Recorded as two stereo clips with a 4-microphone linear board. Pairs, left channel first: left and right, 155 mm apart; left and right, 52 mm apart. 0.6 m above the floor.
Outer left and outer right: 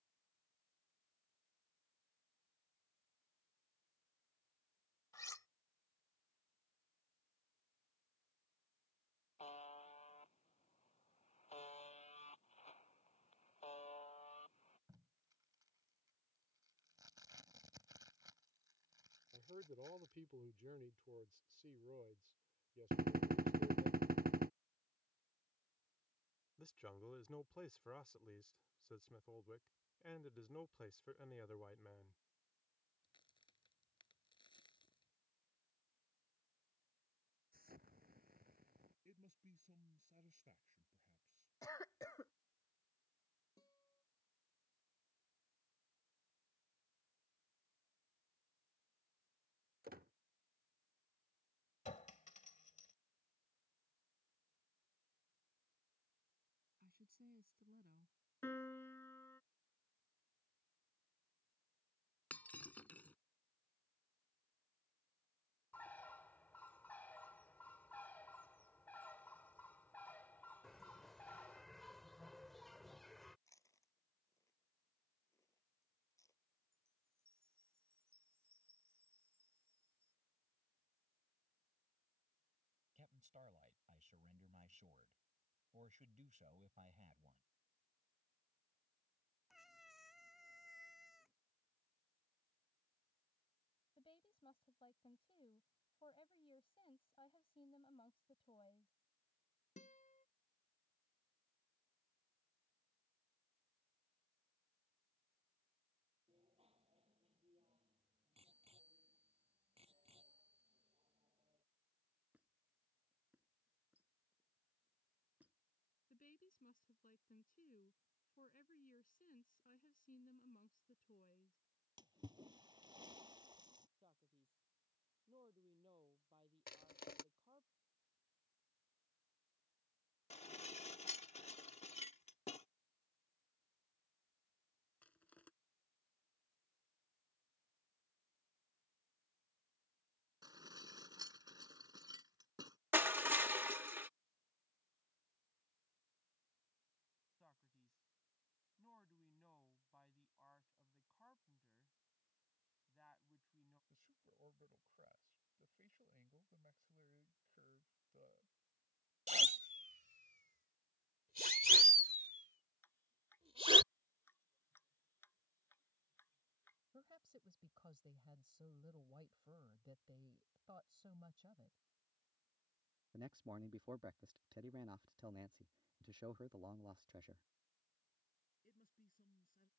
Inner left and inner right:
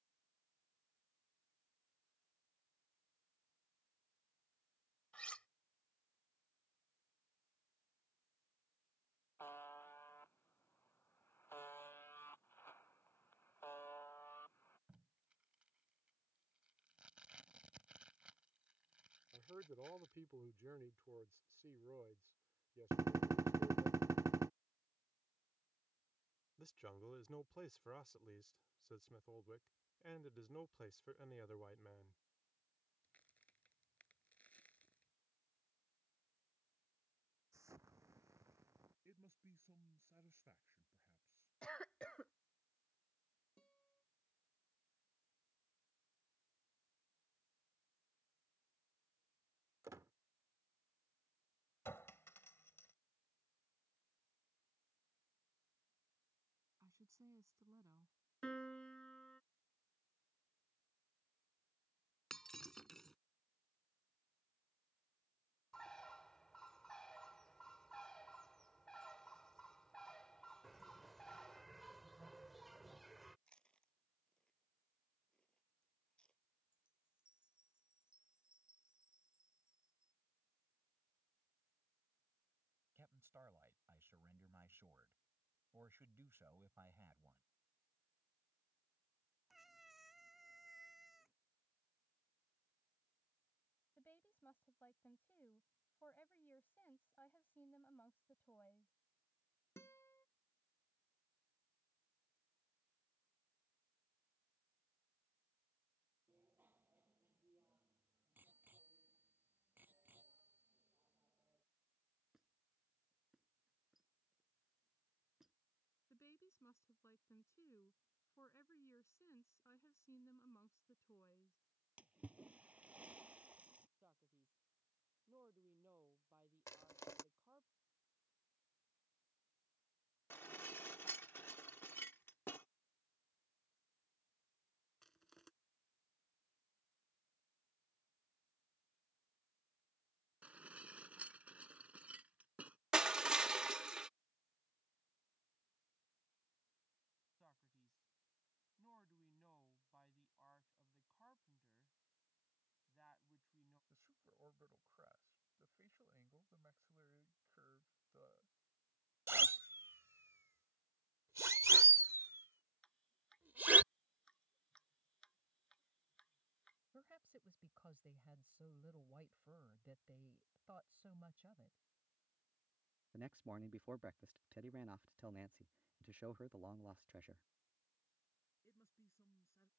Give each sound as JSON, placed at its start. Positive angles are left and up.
{"t": 5.1, "sound": "cutlery clinking", "side_deg": 20}
{"t": 9.4, "sound": "a buzzer", "side_deg": 45}
{"t": 14.9, "sound": "tape being pulled", "side_deg": -25}
{"t": 19.3, "sound": "a man speaking", "side_deg": -55}
{"t": 22.9, "sound": "a gunshot", "side_deg": -75}
{"t": 26.6, "sound": "a man speaking", "side_deg": 5}
{"t": 33.0, "sound": "a crack", "side_deg": 30}
{"t": 37.5, "sound": "an explosion", "side_deg": -70}
{"t": 39.0, "sound": "a man speaking", "side_deg": -50}
{"t": 41.6, "sound": "a cough", "side_deg": 20}
{"t": 43.6, "sound": "a guitar", "side_deg": 25}
{"t": 49.8, "sound": "a squeak", "side_deg": -75}
{"t": 51.9, "sound": "a clink", "side_deg": 50}
{"t": 56.8, "sound": "a woman speaking", "side_deg": -80}
{"t": 58.4, "sound": "a piano", "side_deg": 15}
{"t": 62.3, "sound": "breaking glass", "side_deg": 10}
{"t": 65.7, "sound": "a bird", "side_deg": 10}
{"t": 70.6, "sound": "a bell", "side_deg": 0}
{"t": 73.5, "sound": "chewing", "side_deg": 20}
{"t": 76.7, "sound": "a chime", "side_deg": -15}
{"t": 83.0, "sound": "a man speaking", "side_deg": -50}
{"t": 89.5, "sound": "a cat meowing", "side_deg": 0}
{"t": 94.0, "sound": "a woman speaking", "side_deg": 35}
{"t": 99.8, "sound": "a guitar", "side_deg": 55}
{"t": 106.3, "sound": "a bicycle bell", "side_deg": -40}
{"t": 112.3, "sound": "a squeak", "side_deg": -10}
{"t": 116.1, "sound": "a woman speaking", "side_deg": 60}
{"t": 122.0, "sound": "a splash", "side_deg": -30}
{"t": 124.0, "sound": "a man speaking", "side_deg": -35}
{"t": 126.7, "sound": "crushing", "side_deg": 80}
{"t": 130.3, "sound": "dishes clattering", "side_deg": 45}
{"t": 135.0, "sound": "crushing", "side_deg": 10}
{"t": 140.4, "sound": "dishes clattering", "side_deg": -25}
{"t": 142.9, "sound": "crushing", "side_deg": -15}
{"t": 147.4, "sound": "a man speaking", "side_deg": 5}
{"t": 153.9, "sound": "a man speaking", "side_deg": -60}
{"t": 159.3, "sound": "a siren", "side_deg": -50}
{"t": 162.8, "sound": "dripping", "side_deg": 15}
{"t": 166.9, "sound": "a woman speaking", "side_deg": -30}
{"t": 173.1, "sound": "a man speaking", "side_deg": -30}
{"t": 178.6, "sound": "a man speaking", "side_deg": 60}